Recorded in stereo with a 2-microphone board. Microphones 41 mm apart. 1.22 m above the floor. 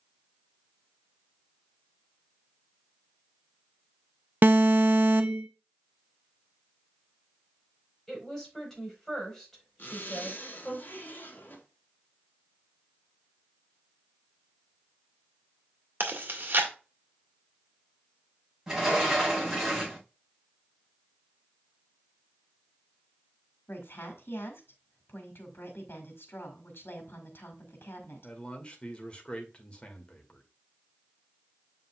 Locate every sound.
4.4 s an alarm: 50° right (ahead or behind), 0.7 m
8.1 s a woman speaking: 10° left (ahead or behind), 4.5 m
9.8 s a zipper: 50° left (ahead or behind), 2.5 m
16.0 s chewing: 60° right (ahead or behind), 2 m
18.7 s a sliding door: 15° right (ahead or behind), 5.5 m
23.7 s a woman speaking: 80° left, 1.9 m
28.2 s a man speaking: 30° left (ahead or behind), 1.9 m